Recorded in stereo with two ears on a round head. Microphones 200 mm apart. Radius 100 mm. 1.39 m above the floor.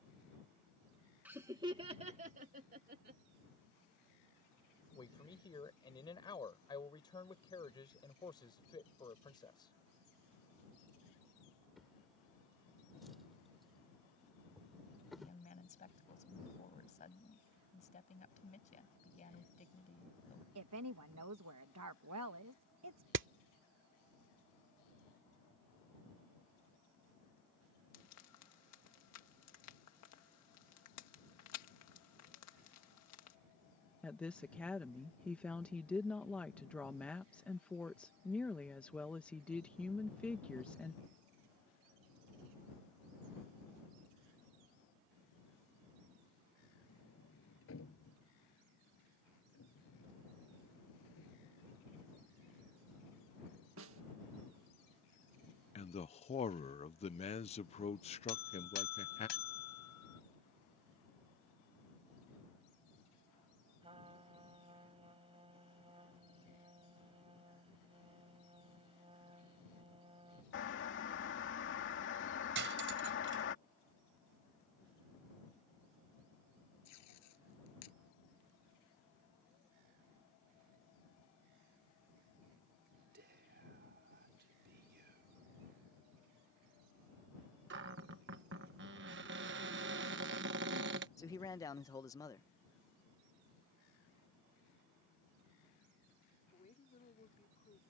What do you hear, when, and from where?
1.2 s laughter: 5° right (ahead or behind); by 3.2 s 45° right (ahead or behind)
5.0 s a man speaking: 20° left (ahead or behind)
11.8 s a drawer: centre (ahead or behind)
15.2 s a woman speaking: 35° left (ahead or behind)
20.6 s a woman speaking: 80° right
23.1 s hammering: 60° right (ahead or behind)
27.9 s frying: 80° left
34.0 s a woman speaking: 5° left (ahead or behind)
46.9 s a sliding door: 65° left (ahead or behind)
53.8 s a snare drum: 65° right (ahead or behind)
55.8 s a man speaking: 30° left (ahead or behind)
58.3 s a buzzer: 50° left (ahead or behind)
63.8 s a trumpet: 25° right (ahead or behind)
70.5 s a bird: 55° left (ahead or behind)
72.5 s cutlery clinking: 55° right (ahead or behind)
76.8 s tape being pulled: 80° left
83.1 s whispering: 50° right (ahead or behind)
87.7 s a cupboard door: 50° right (ahead or behind)
91.2 s a man speaking: 15° left (ahead or behind)
96.5 s a woman speaking: 35° left (ahead or behind)